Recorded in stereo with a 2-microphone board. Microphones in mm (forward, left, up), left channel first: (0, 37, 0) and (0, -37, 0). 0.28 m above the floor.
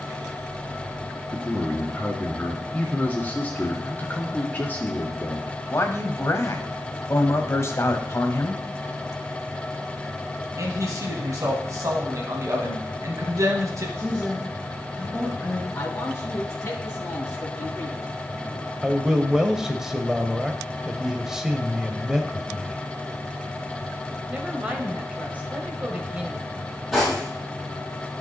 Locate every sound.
1.3 s a man speaking: 25° left (ahead or behind), 2.5 m
5.7 s a man speaking: 40° left (ahead or behind), 1.2 m
10.6 s a man speaking: 50° right (ahead or behind), 2.5 m
13.9 s a woman speaking: 15° left (ahead or behind), 5.5 m
15.8 s a man speaking: 40° left (ahead or behind), 2 m
18.8 s a man speaking: 10° right (ahead or behind), 0.9 m
24.3 s a woman speaking: 20° right (ahead or behind), 1.5 m
26.9 s cutlery clinking: 5° left (ahead or behind), 5 m